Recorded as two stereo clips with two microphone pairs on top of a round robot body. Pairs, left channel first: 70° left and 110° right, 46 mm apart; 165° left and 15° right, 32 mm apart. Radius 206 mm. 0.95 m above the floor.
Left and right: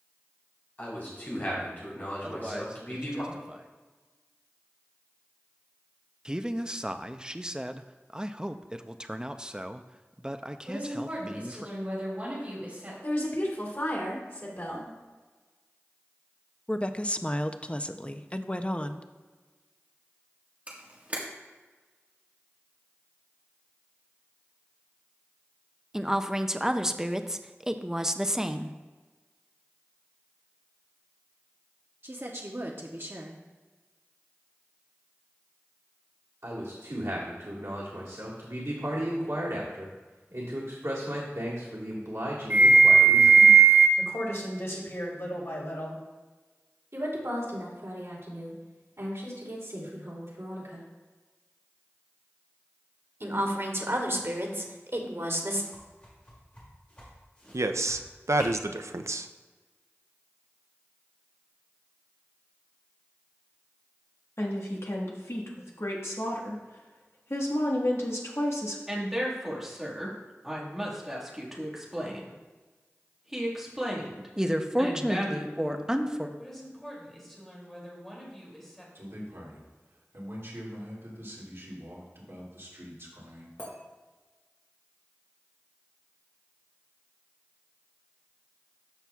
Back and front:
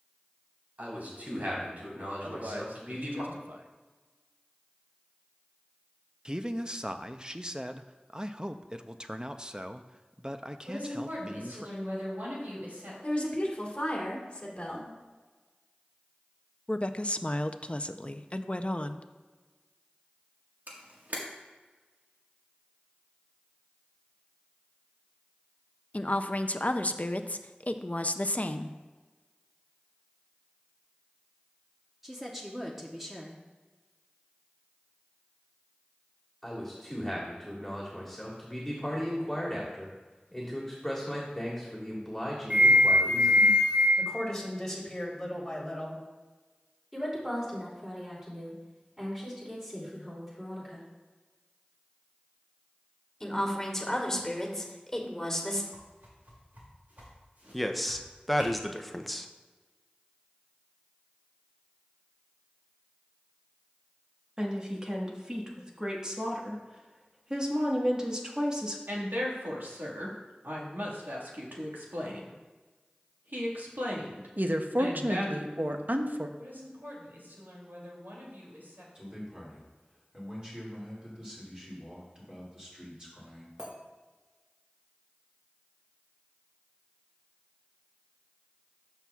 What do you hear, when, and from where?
0.8 s a man speaking: 20° left, 4 m
2.2 s a man speaking: 35° right, 0.7 m
6.2 s a man speaking: 60° right, 0.6 m
10.7 s a woman speaking: 45° right, 3.5 m
13.0 s a woman speaking: 110° left, 2.5 m
16.7 s a woman speaking: 130° left, 0.7 m
20.7 s a camera shutter: 45° right, 1.6 m
25.9 s a woman speaking: 175° left, 0.6 m
32.0 s a woman speaking: 100° right, 1.1 m
36.4 s a man speaking: 115° right, 1.8 m
42.5 s a flute: 65° right, 1.7 m
44.0 s a man speaking: 90° left, 3 m
46.9 s a woman speaking: 90° right, 3 m
53.2 s a woman speaking: 125° right, 1.6 m
55.7 s a whoosh: 10° left, 3 m
57.5 s a man speaking: 110° right, 0.5 m
64.4 s a woman speaking: 55° left, 1.5 m
68.9 s a woman speaking: 25° right, 1.7 m
74.4 s a woman speaking: 30° right, 0.8 m
76.4 s a woman speaking: 10° right, 2.5 m
79.0 s a man speaking: 80° right, 2.5 m
83.6 s a clink: 45° left, 1.9 m